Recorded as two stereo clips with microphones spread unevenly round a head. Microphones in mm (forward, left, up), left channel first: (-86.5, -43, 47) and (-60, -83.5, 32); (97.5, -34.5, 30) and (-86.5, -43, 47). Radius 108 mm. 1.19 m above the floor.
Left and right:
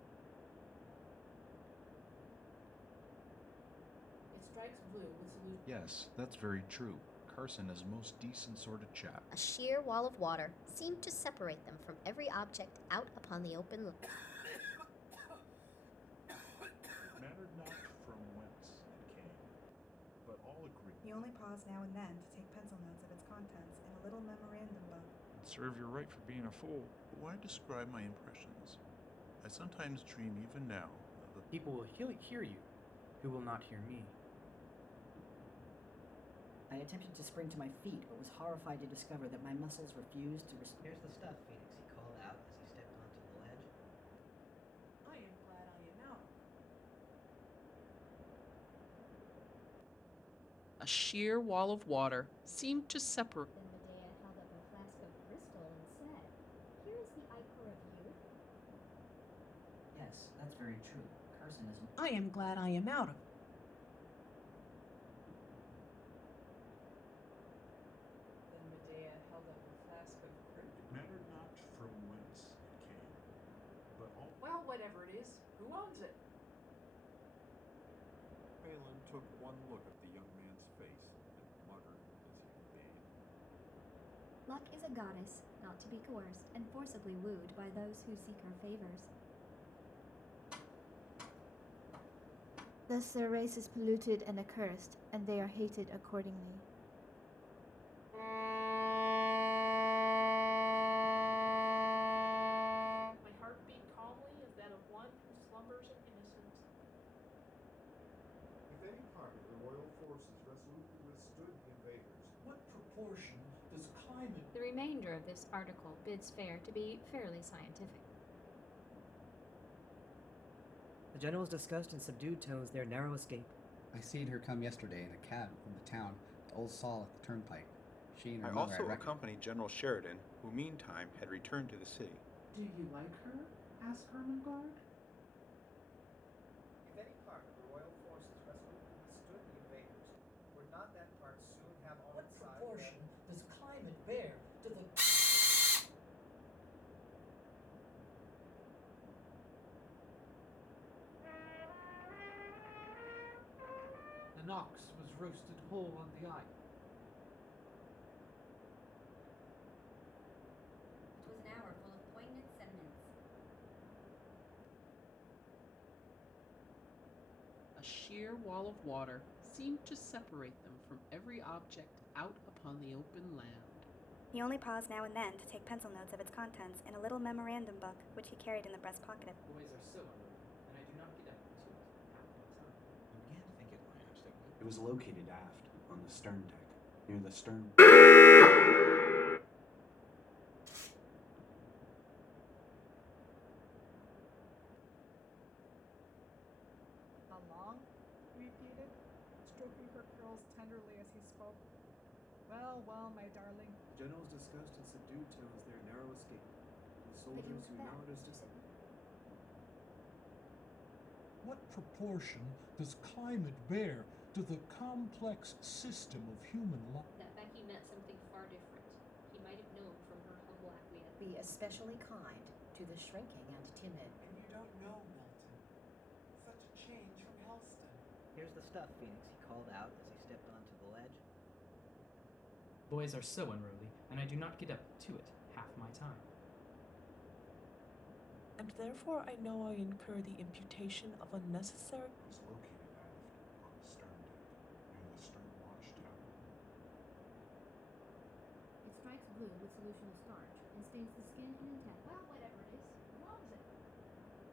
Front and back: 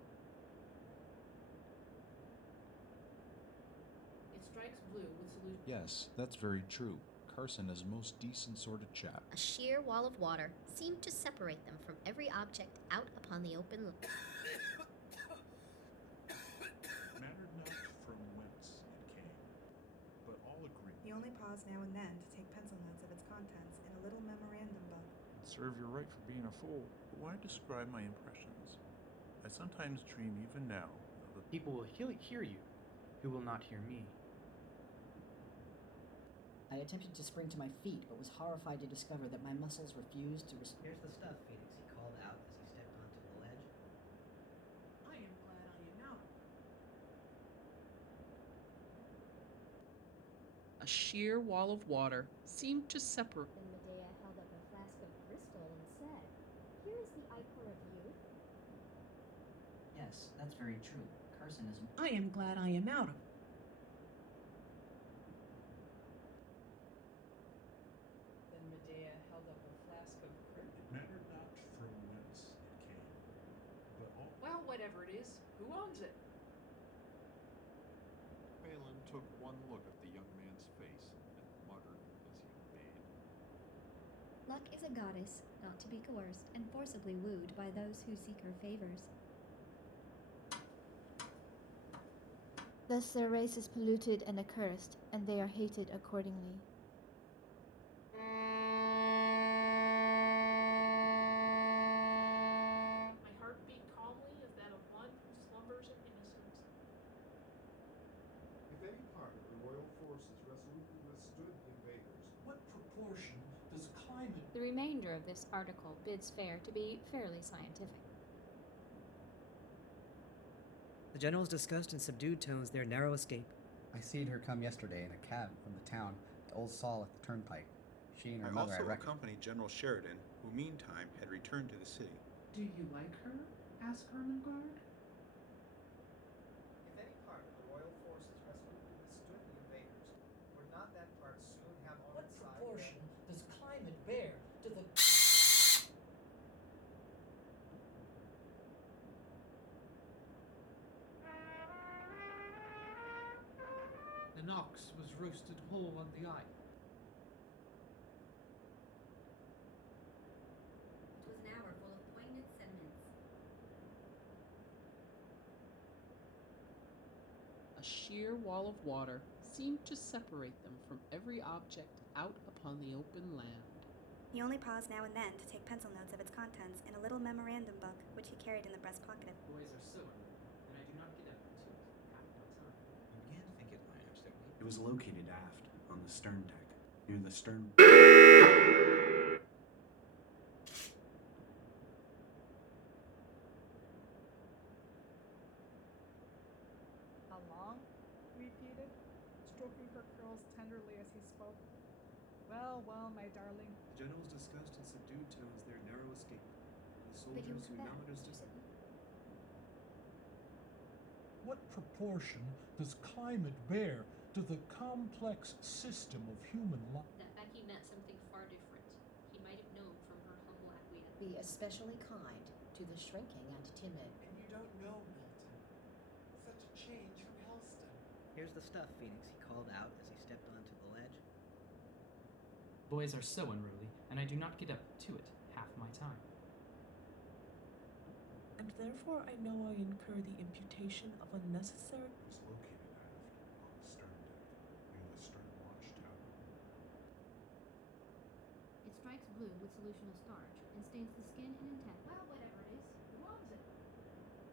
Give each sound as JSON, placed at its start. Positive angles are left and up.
{"t": 4.3, "sound": "a woman speaking", "azimuth_deg": -40, "distance_m": 5.0}
{"t": 5.7, "sound": "a man speaking", "azimuth_deg": -40, "distance_m": 0.7}
{"t": 9.3, "sound": "a woman speaking", "azimuth_deg": 150, "distance_m": 0.6}
{"t": 14.0, "sound": "a cough", "azimuth_deg": -25, "distance_m": 1.0}
{"t": 17.0, "sound": "a man speaking", "azimuth_deg": 0, "distance_m": 1.1}
{"t": 21.0, "sound": "a woman speaking", "azimuth_deg": 50, "distance_m": 1.3}
{"t": 25.3, "sound": "a man speaking", "azimuth_deg": -110, "distance_m": 0.5}
{"t": 27.1, "sound": "a man speaking", "azimuth_deg": -95, "distance_m": 0.6}
{"t": 31.5, "sound": "a man speaking", "azimuth_deg": -90, "distance_m": 1.0}
{"t": 36.7, "sound": "a man speaking", "azimuth_deg": -55, "distance_m": 1.0}
{"t": 40.8, "sound": "a man speaking", "azimuth_deg": 35, "distance_m": 3.5}
{"t": 45.0, "sound": "a woman speaking", "azimuth_deg": -10, "distance_m": 6.0}
{"t": 50.8, "sound": "a woman speaking", "azimuth_deg": -140, "distance_m": 0.5}
{"t": 53.5, "sound": "a woman speaking", "azimuth_deg": 70, "distance_m": 0.9}
{"t": 59.9, "sound": "a man speaking", "azimuth_deg": -10, "distance_m": 7.0}
{"t": 62.0, "sound": "a woman speaking", "azimuth_deg": 130, "distance_m": 0.6}
{"t": 68.5, "sound": "a woman speaking", "azimuth_deg": -45, "distance_m": 5.5}
{"t": 70.7, "sound": "a man speaking", "azimuth_deg": 45, "distance_m": 3.0}
{"t": 74.4, "sound": "a woman speaking", "azimuth_deg": -40, "distance_m": 4.0}
{"t": 78.6, "sound": "a man speaking", "azimuth_deg": -85, "distance_m": 1.6}
{"t": 84.5, "sound": "a woman speaking", "azimuth_deg": -35, "distance_m": 1.3}
{"t": 90.5, "sound": "tapping", "azimuth_deg": 15, "distance_m": 1.0}
{"t": 92.9, "sound": "a woman speaking", "azimuth_deg": -65, "distance_m": 0.6}
{"t": 98.1, "sound": "a violin", "azimuth_deg": -25, "distance_m": 2.5}
{"t": 103.2, "sound": "a woman speaking", "azimuth_deg": 0, "distance_m": 4.0}
{"t": 108.7, "sound": "a man speaking", "azimuth_deg": -55, "distance_m": 4.5}
{"t": 112.4, "sound": "a man speaking", "azimuth_deg": -10, "distance_m": 4.5}
{"t": 114.5, "sound": "a woman speaking", "azimuth_deg": 65, "distance_m": 0.7}
{"t": 121.1, "sound": "a man speaking", "azimuth_deg": -15, "distance_m": 0.5}
{"t": 123.9, "sound": "a man speaking", "azimuth_deg": 80, "distance_m": 0.8}
{"t": 128.4, "sound": "a man speaking", "azimuth_deg": -165, "distance_m": 0.7}
{"t": 132.5, "sound": "a woman speaking", "azimuth_deg": -30, "distance_m": 2.5}
{"t": 136.8, "sound": "a man speaking", "azimuth_deg": 0, "distance_m": 6.0}
{"t": 142.1, "sound": "a man speaking", "azimuth_deg": -40, "distance_m": 6.5}
{"t": 145.0, "sound": "a drill", "azimuth_deg": -20, "distance_m": 1.5}
{"t": 151.2, "sound": "a trumpet", "azimuth_deg": -5, "distance_m": 7.0}
{"t": 154.3, "sound": "a man speaking", "azimuth_deg": -10, "distance_m": 1.5}
{"t": 161.2, "sound": "a woman speaking", "azimuth_deg": 35, "distance_m": 3.5}
{"t": 167.8, "sound": "a woman speaking", "azimuth_deg": 45, "distance_m": 0.6}
{"t": 174.3, "sound": "a woman speaking", "azimuth_deg": -170, "distance_m": 0.9}
{"t": 179.5, "sound": "a man speaking", "azimuth_deg": 5, "distance_m": 3.0}
{"t": 183.1, "sound": "a man speaking", "azimuth_deg": 45, "distance_m": 1.5}
{"t": 184.6, "sound": "a man speaking", "azimuth_deg": 30, "distance_m": 1.2}
{"t": 187.8, "sound": "an alarm", "azimuth_deg": 160, "distance_m": 0.6}
{"t": 190.7, "sound": "tape being pulled", "azimuth_deg": -50, "distance_m": 4.5}
{"t": 197.3, "sound": "a woman speaking", "azimuth_deg": -80, "distance_m": 0.8}
{"t": 203.9, "sound": "a man speaking", "azimuth_deg": -20, "distance_m": 2.0}
{"t": 207.3, "sound": "a woman speaking", "azimuth_deg": -40, "distance_m": 2.5}
{"t": 211.4, "sound": "a man speaking", "azimuth_deg": 85, "distance_m": 0.8}
{"t": 217.1, "sound": "a woman speaking", "azimuth_deg": 10, "distance_m": 3.5}
{"t": 221.2, "sound": "a woman speaking", "azimuth_deg": -60, "distance_m": 1.5}
{"t": 224.2, "sound": "a woman speaking", "azimuth_deg": -15, "distance_m": 7.5}
{"t": 228.4, "sound": "a man speaking", "azimuth_deg": -15, "distance_m": 1.1}
{"t": 232.9, "sound": "a man speaking", "azimuth_deg": 65, "distance_m": 1.4}
{"t": 238.6, "sound": "a woman speaking", "azimuth_deg": -145, "distance_m": 1.0}
{"t": 242.2, "sound": "a man speaking", "azimuth_deg": 35, "distance_m": 3.0}
{"t": 248.8, "sound": "a woman speaking", "azimuth_deg": -80, "distance_m": 1.9}
{"t": 252.1, "sound": "a woman speaking", "azimuth_deg": 10, "distance_m": 2.0}